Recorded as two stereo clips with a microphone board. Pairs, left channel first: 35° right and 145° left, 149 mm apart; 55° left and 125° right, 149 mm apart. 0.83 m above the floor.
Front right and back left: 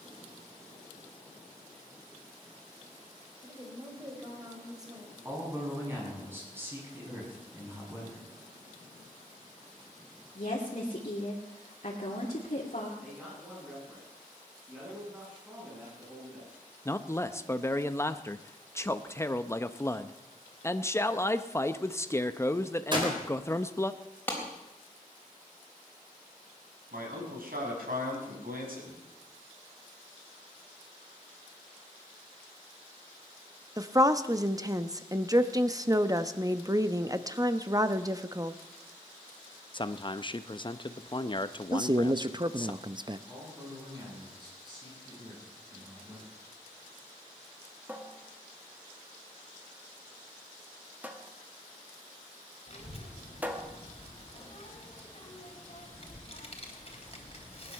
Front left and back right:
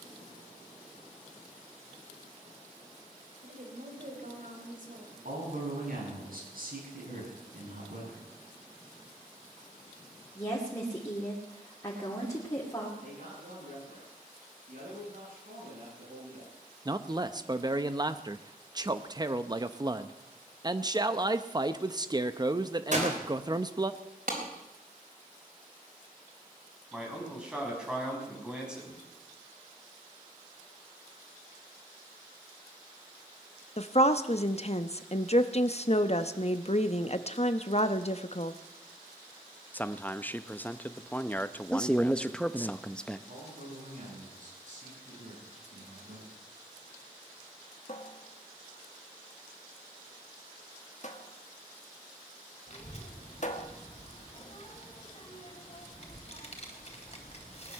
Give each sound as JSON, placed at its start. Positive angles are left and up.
{"t": 3.4, "sound": "a woman speaking", "azimuth_deg": -150, "distance_m": 3.5}
{"t": 5.2, "sound": "a man speaking", "azimuth_deg": -140, "distance_m": 7.0}
{"t": 10.3, "sound": "a woman speaking", "azimuth_deg": -10, "distance_m": 2.5}
{"t": 13.0, "sound": "a man speaking", "azimuth_deg": -135, "distance_m": 9.0}
{"t": 16.9, "sound": "a man speaking", "azimuth_deg": -90, "distance_m": 0.6}
{"t": 22.9, "sound": "a gunshot", "azimuth_deg": -160, "distance_m": 4.0}
{"t": 24.3, "sound": "a clap", "azimuth_deg": -110, "distance_m": 4.0}
{"t": 26.9, "sound": "a man speaking", "azimuth_deg": 150, "distance_m": 5.0}
{"t": 33.8, "sound": "a woman speaking", "azimuth_deg": 85, "distance_m": 0.9}
{"t": 39.7, "sound": "a man speaking", "azimuth_deg": -15, "distance_m": 0.6}
{"t": 41.7, "sound": "a man speaking", "azimuth_deg": 135, "distance_m": 0.6}
{"t": 43.3, "sound": "a man speaking", "azimuth_deg": -155, "distance_m": 9.5}
{"t": 47.9, "sound": "a cupboard door", "azimuth_deg": 70, "distance_m": 1.5}
{"t": 52.7, "sound": "a child speaking", "azimuth_deg": 10, "distance_m": 3.5}